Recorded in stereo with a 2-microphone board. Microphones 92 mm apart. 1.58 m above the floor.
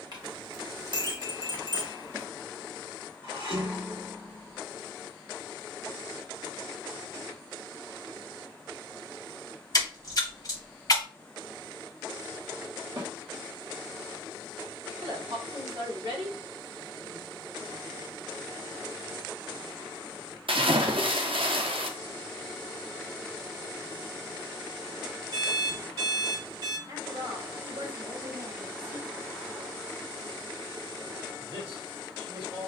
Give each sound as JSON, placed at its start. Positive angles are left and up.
{"t": 0.1, "sound": "a clink", "side_deg": -60, "distance_m": 1.2}
{"t": 3.2, "sound": "dishes clattering", "side_deg": -65, "distance_m": 2.5}
{"t": 9.7, "sound": "a splash", "side_deg": 40, "distance_m": 0.9}
{"t": 13.0, "sound": "a snare drum", "side_deg": -60, "distance_m": 1.6}
{"t": 15.0, "sound": "a woman speaking", "side_deg": -65, "distance_m": 1.3}
{"t": 20.5, "sound": "a splash", "side_deg": -75, "distance_m": 0.6}
{"t": 25.3, "sound": "an alarm clock", "side_deg": -50, "distance_m": 1.7}
{"t": 26.9, "sound": "a woman speaking", "side_deg": -75, "distance_m": 2.0}
{"t": 31.4, "sound": "a man speaking", "side_deg": -80, "distance_m": 2.5}